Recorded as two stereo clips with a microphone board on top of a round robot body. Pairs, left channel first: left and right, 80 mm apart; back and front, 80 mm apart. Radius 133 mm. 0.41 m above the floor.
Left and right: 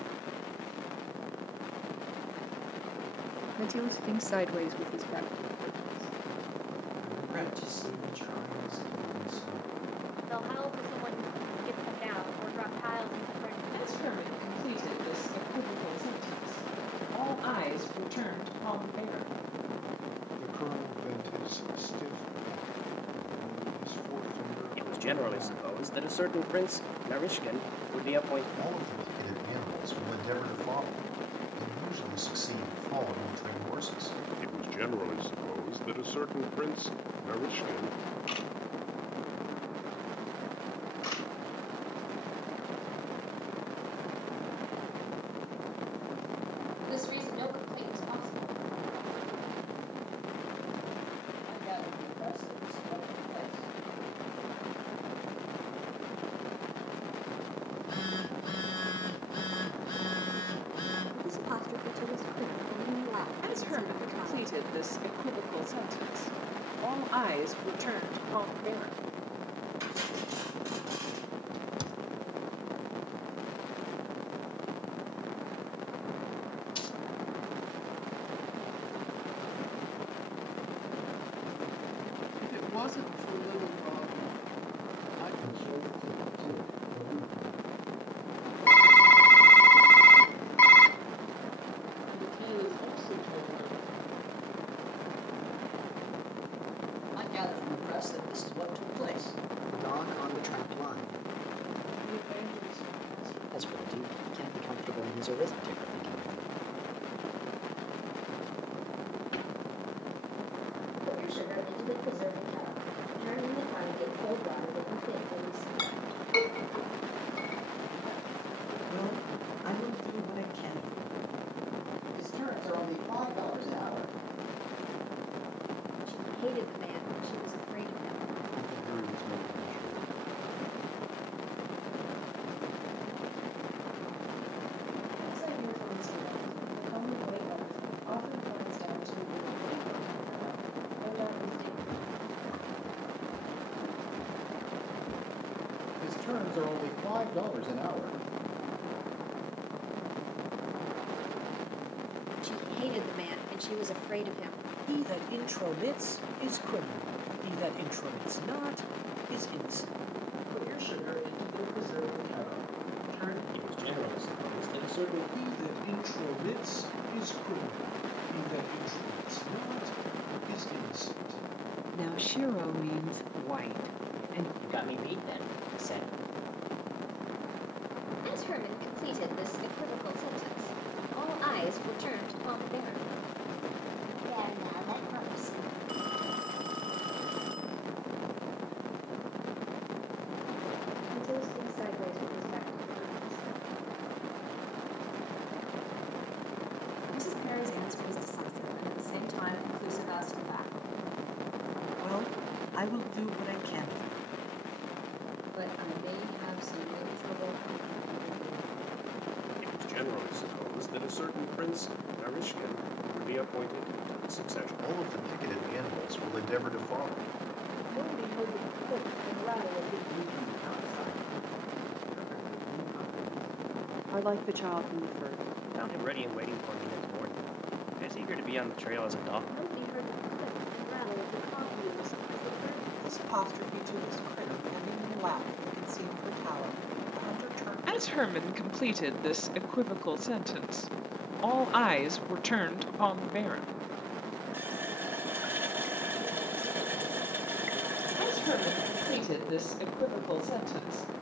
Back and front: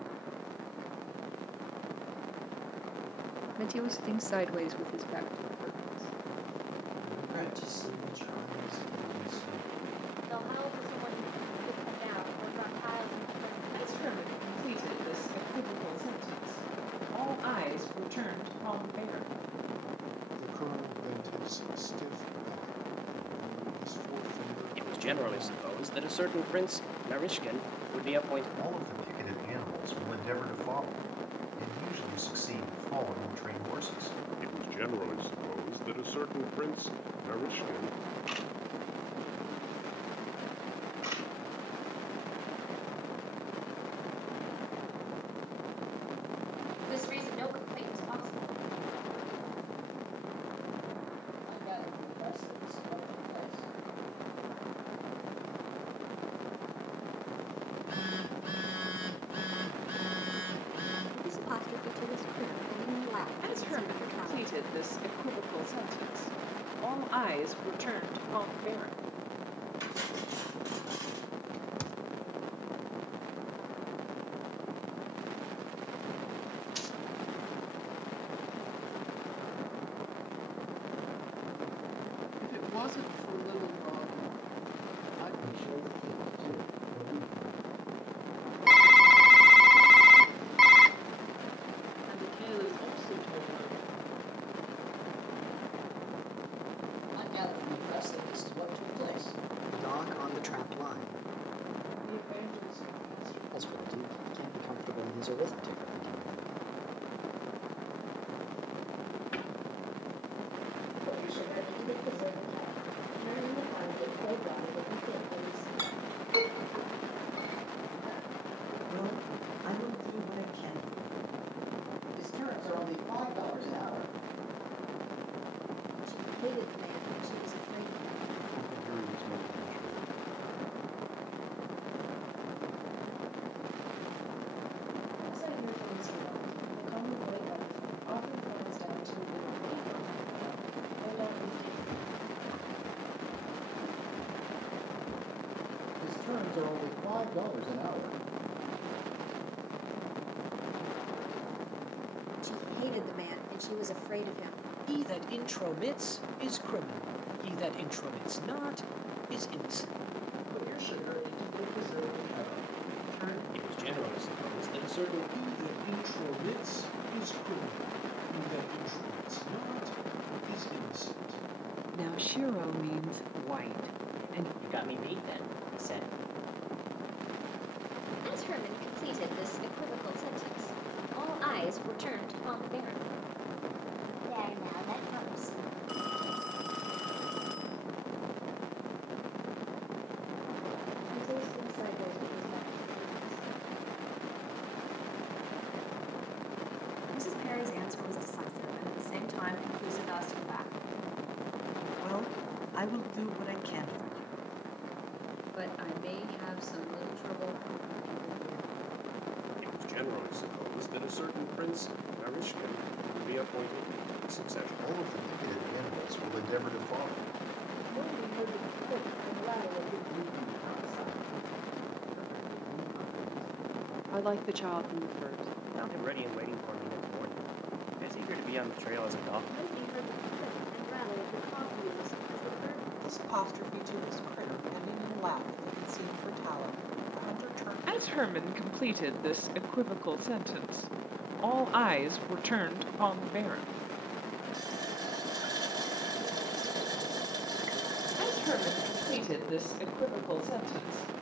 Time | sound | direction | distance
3.6 | a woman speaking | 65° right | 1.0 m
7.0 | a man speaking | 15° right | 4 m
10.3 | a woman speaking | 15° left | 2.5 m
13.7 | a woman speaking | 60° left | 2.5 m
20.4 | a man speaking | 25° left | 1.4 m
24.8 | a man speaking | 70° left | 0.8 m
28.6 | a man speaking | 60° right | 3 m
34.4 | a man speaking | 145° left | 0.8 m
38.3 | a camera shutter | 85° left | 0.8 m
41.0 | a camera shutter | 50° left | 6.5 m
46.8 | a woman speaking | 65° right | 6 m
51.5 | a man speaking | 25° left | 3.5 m
57.6 | a phone buzzing | 65° left | 5.5 m
61.1 | a woman speaking | 90° right | 1.1 m
63.4 | a woman speaking | 55° right | 1.3 m
69.8 | cutlery clinking | 35° right | 8.5 m
71.5 | a crack | 105° right | 1.1 m
76.8 | a dropped coin | 90° left | 0.8 m
82.4 | a woman speaking | 125° left | 1.6 m
85.4 | a man speaking | 60° right | 5.5 m
88.7 | typing on a keyboard | 80° left | 1.1 m
92.1 | a woman speaking | 75° right | 4 m
97.2 | a man speaking | 5° left | 5.5 m
99.7 | a man speaking | 85° left | 2 m
102.0 | a woman speaking | 20° right | 7 m
103.5 | a man speaking | 5° right | 2 m
109.3 | a cupboard door | 110° left | 3.5 m
111.1 | a woman speaking | 15° right | 7 m
115.8 | a clink | 60° left | 6.5 m
118.9 | a man speaking | 45° left | 3.5 m
122.2 | a man speaking | 40° right | 9.5 m
126.1 | a woman speaking | 25° left | 1.4 m
128.6 | a man speaking | 50° left | 1.1 m
135.3 | a woman speaking | 35° right | 9.5 m
141.8 | footsteps | 40° left | 2 m
146.0 | a man speaking | 5° left | 2 m
152.4 | a woman speaking | 20° right | 1.6 m
154.9 | a man speaking | 105° right | 1.2 m
160.5 | a woman speaking | 35° right | 5 m
163.5 | a man speaking | 80° right | 4 m
165.3 | a man speaking | 50° left | 6.5 m
171.9 | a woman speaking | 45° left | 0.8 m
174.6 | a man speaking | 55° left | 2 m
178.2 | a woman speaking | 85° left | 2 m
184.3 | a woman speaking | 45° right | 4 m
185.9 | a phone ringing | 80° right | 2.5 m
191.1 | a woman speaking | 5° left | 2.5 m
197.1 | a woman speaking | 105° left | 4 m
202.0 | a man speaking | 125° left | 1.7 m
205.6 | a woman speaking | 85° right | 2.5 m
209.6 | a man speaking | 45° left | 1.7 m
214.8 | a man speaking | 10° left | 2.5 m
217.9 | a woman speaking | 5° right | 2.5 m
220.1 | a man speaking | 20° left | 9 m
224.1 | a woman speaking | 70° right | 0.8 m
225.7 | a man speaking | 15° left | 0.9 m
229.5 | a woman speaking | 125° left | 1.9 m
232.9 | a woman speaking | 40° right | 2.5 m
237.9 | a woman speaking | 20° left | 0.7 m
244.5 | a running tap | 30° right | 1.1 m
248.2 | a woman speaking | 115° left | 1.8 m